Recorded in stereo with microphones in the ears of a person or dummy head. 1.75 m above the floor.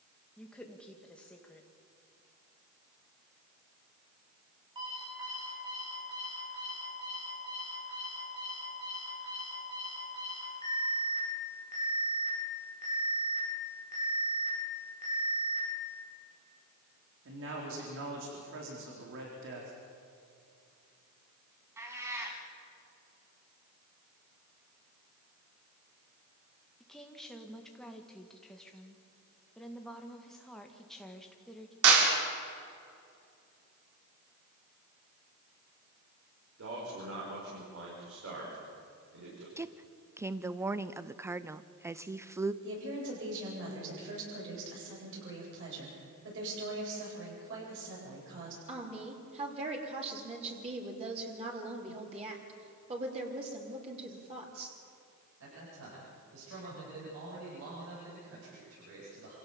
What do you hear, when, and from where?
0.4 s a woman speaking: 10° left (ahead or behind), 2.5 m
4.8 s an alarm clock: 20° right (ahead or behind), 9 m
10.6 s an alarm: 35° right (ahead or behind), 8 m
17.2 s a man speaking: 70° right (ahead or behind), 4 m
21.8 s a cat meowing: 10° right (ahead or behind), 3 m
26.8 s a woman speaking: 10° left (ahead or behind), 1.9 m
31.8 s a clap: 75° right (ahead or behind), 5 m
36.6 s a man speaking: 85° right, 6 m
39.6 s a woman speaking: 10° right (ahead or behind), 0.5 m
42.6 s a woman speaking: 75° right (ahead or behind), 9 m
48.7 s a woman speaking: 40° right (ahead or behind), 3.5 m
55.4 s a man speaking: 85° right, 10 m